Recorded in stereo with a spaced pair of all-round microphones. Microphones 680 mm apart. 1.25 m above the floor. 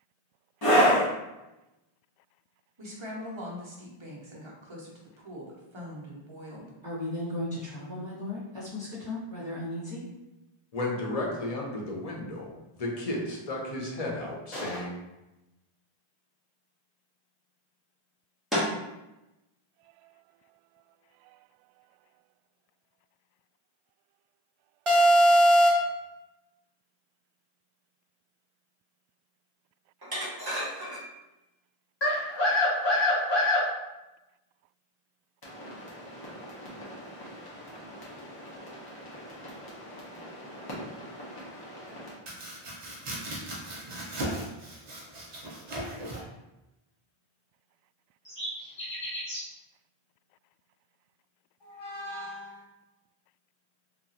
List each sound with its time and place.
0.6 s a scream: 35° left (ahead or behind), 0.9 m
2.8 s a woman speaking: 45° right (ahead or behind), 0.8 m
6.8 s a woman speaking: 10° left (ahead or behind), 1.2 m
10.7 s a man speaking: 65° left (ahead or behind), 0.7 m
14.5 s a gunshot: 65° left (ahead or behind), 1.0 m
18.5 s a snare drum: centre (ahead or behind), 0.9 m
24.9 s an alarm: 50° right (ahead or behind), 0.7 m
30.0 s dishes clattering: 35° right (ahead or behind), 0.9 m
32.0 s a scream: 40° left (ahead or behind), 0.8 m
35.4 s a pop: 35° left (ahead or behind), 0.7 m
42.3 s chopping: 75° right (ahead or behind), 0.8 m
48.2 s a bird: 50° left (ahead or behind), 1.5 m
51.6 s a squeak: 35° left (ahead or behind), 1.6 m